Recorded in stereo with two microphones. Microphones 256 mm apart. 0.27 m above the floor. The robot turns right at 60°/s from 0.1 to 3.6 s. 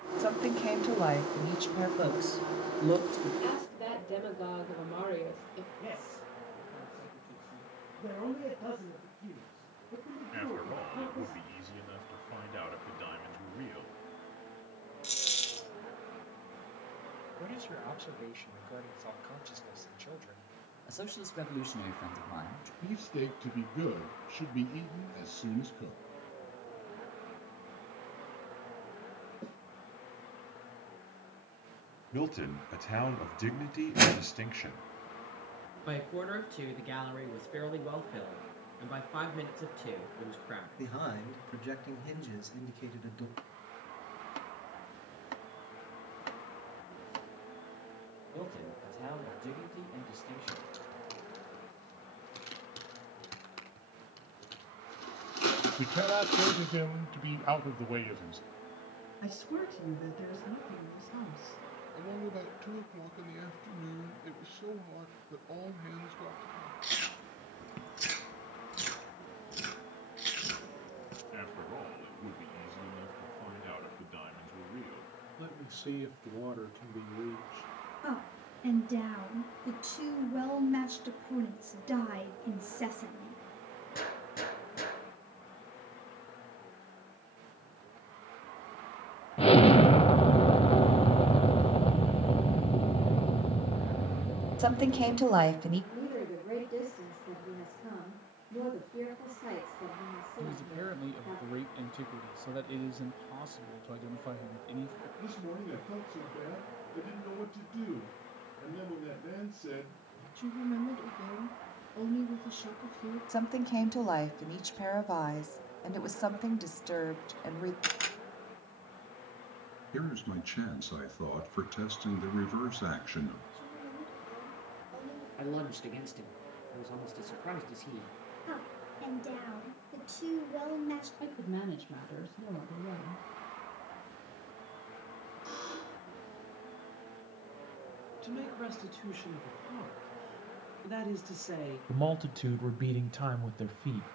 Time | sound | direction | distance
0.2 | a woman speaking | 10° right (ahead or behind) | 1.4 m
2.0 | a man speaking | 40° right (ahead or behind) | 1.4 m
3.4 | a woman speaking | 30° left (ahead or behind) | 7.5 m
5.8 | a man speaking | 5° right (ahead or behind) | 7 m
10.3 | a man speaking | 40° right (ahead or behind) | 2 m
15.0 | a dropped coin | 25° left (ahead or behind) | 1.6 m
17.4 | a man speaking | 35° right (ahead or behind) | 1.8 m
20.9 | a man speaking | 10° left (ahead or behind) | 1.5 m
22.8 | a man speaking | 25° left (ahead or behind) | 3.5 m
29.4 | a snare drum | 5° right (ahead or behind) | 7.5 m
32.1 | a man speaking | 40° left (ahead or behind) | 1.7 m
34.0 | a whoosh | 35° right (ahead or behind) | 1.2 m
35.9 | a woman speaking | 5° left (ahead or behind) | 3.5 m
40.8 | a man speaking | 45° left (ahead or behind) | 2 m
43.4 | chopping | 65° right (ahead or behind) | 0.6 m
48.3 | a man speaking | 15° right (ahead or behind) | 8 m
50.5 | a crack | 85° left | 3 m
55.8 | a man speaking | 20° right (ahead or behind) | 1.2 m
59.2 | a woman speaking | 60° left (ahead or behind) | 3.5 m
62.0 | a man speaking | 40° right (ahead or behind) | 1.7 m
66.8 | chewing | 45° right (ahead or behind) | 1.1 m
71.3 | a man speaking | 25° right (ahead or behind) | 2.5 m
75.4 | a man speaking | 10° right (ahead or behind) | 3 m
78.0 | a woman speaking | 10° right (ahead or behind) | 3.5 m
84.0 | a gunshot | 35° left (ahead or behind) | 3 m
89.4 | an explosion | 25° left (ahead or behind) | 0.6 m
94.6 | a woman speaking | 20° right (ahead or behind) | 1.6 m
95.9 | a woman speaking | 20° right (ahead or behind) | 4.5 m
100.4 | a man speaking | 20° right (ahead or behind) | 0.9 m
105.2 | a man speaking | 20° right (ahead or behind) | 9 m
110.3 | a woman speaking | 5° right (ahead or behind) | 3.5 m
113.3 | a woman speaking | 15° left (ahead or behind) | 1.3 m
117.8 | a camera shutter | 50° left (ahead or behind) | 0.6 m
119.9 | a man speaking | 60° left (ahead or behind) | 2.5 m
123.5 | a woman speaking | 20° right (ahead or behind) | 5.5 m
125.4 | a man speaking | 35° left (ahead or behind) | 5.5 m
128.5 | a woman speaking | 25° right (ahead or behind) | 4.5 m
131.2 | a woman speaking | 15° left (ahead or behind) | 6.5 m
135.4 | a buzzer | 15° right (ahead or behind) | 9.5 m
138.2 | a woman speaking | 25° right (ahead or behind) | 3.5 m
141.9 | a man speaking | 20° right (ahead or behind) | 1.0 m